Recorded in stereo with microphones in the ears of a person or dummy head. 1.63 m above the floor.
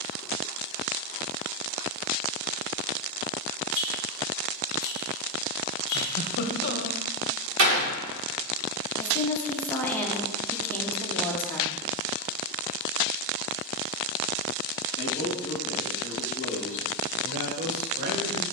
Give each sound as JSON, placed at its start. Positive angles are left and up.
{"t": 3.7, "sound": "a rattle", "side_deg": 30, "distance_m": 2.5}
{"t": 5.9, "sound": "a giggle", "side_deg": 55, "distance_m": 1.0}
{"t": 7.6, "sound": "a door slam", "side_deg": -70, "distance_m": 3.0}
{"t": 9.0, "sound": "a woman speaking", "side_deg": 15, "distance_m": 1.6}
{"t": 15.0, "sound": "a man speaking", "side_deg": 45, "distance_m": 2.0}
{"t": 17.2, "sound": "a man speaking", "side_deg": -60, "distance_m": 1.2}